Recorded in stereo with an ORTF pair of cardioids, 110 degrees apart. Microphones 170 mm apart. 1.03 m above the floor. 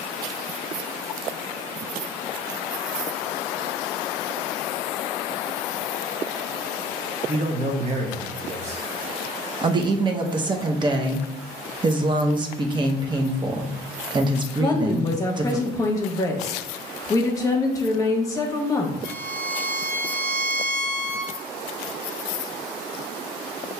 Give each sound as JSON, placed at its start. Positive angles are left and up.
{"t": 7.3, "sound": "a man speaking", "azimuth_deg": -40, "distance_m": 1.0}
{"t": 9.6, "sound": "a woman speaking", "azimuth_deg": -25, "distance_m": 0.6}
{"t": 14.6, "sound": "a woman speaking", "azimuth_deg": 20, "distance_m": 1.0}
{"t": 19.0, "sound": "a violin", "azimuth_deg": -55, "distance_m": 0.7}